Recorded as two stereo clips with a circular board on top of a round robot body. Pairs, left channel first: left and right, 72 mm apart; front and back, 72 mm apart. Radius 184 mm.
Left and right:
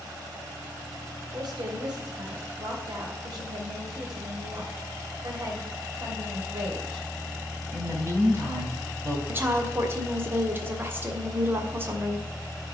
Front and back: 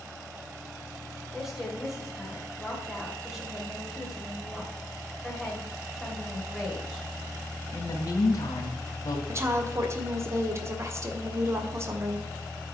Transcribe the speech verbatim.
Instead, Missus Hunt walked out so she could make tea to Manuel. Her head thumping with rage. In the meantime, Local. A child fourteen years of age was arrested in a brutal ambush on Route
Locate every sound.
1.3 s a woman speaking: 95° right, 1.9 m
7.7 s a woman speaking: 35° right, 2.5 m
9.3 s a woman speaking: 145° right, 1.7 m